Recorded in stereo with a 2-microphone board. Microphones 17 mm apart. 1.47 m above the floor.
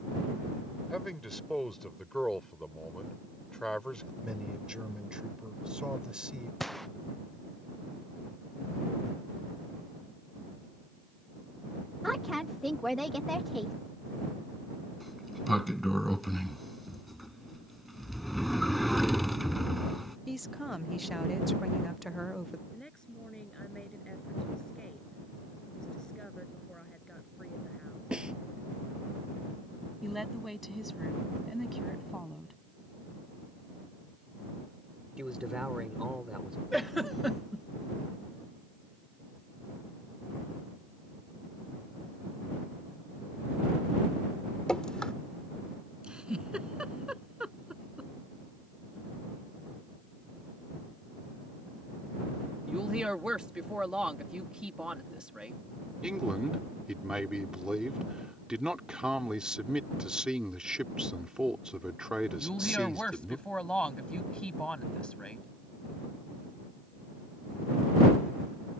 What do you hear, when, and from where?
0.9 s a man speaking: 10° left (ahead or behind); by 4.1 s 50° left (ahead or behind)
4.2 s a man speaking: 55° right (ahead or behind)
6.6 s a gunshot: 10° left (ahead or behind)
12.0 s a woman speaking: 5° right (ahead or behind)
15.0 s a sliding door: 5° left (ahead or behind)
20.3 s a woman speaking: 5° right (ahead or behind)
22.7 s a woman speaking: 45° left (ahead or behind)
28.1 s a snare drum: 65° right (ahead or behind)
30.0 s a woman speaking: 5° right (ahead or behind)
35.2 s a man speaking: 55° right (ahead or behind)
36.7 s a giggle: 5° right (ahead or behind)
44.7 s dripping: 60° left (ahead or behind)
46.0 s a giggle: 65° right (ahead or behind)
52.7 s a woman speaking: 65° right (ahead or behind)
56.0 s a man speaking: 55° right (ahead or behind)
62.4 s a woman speaking: 85° left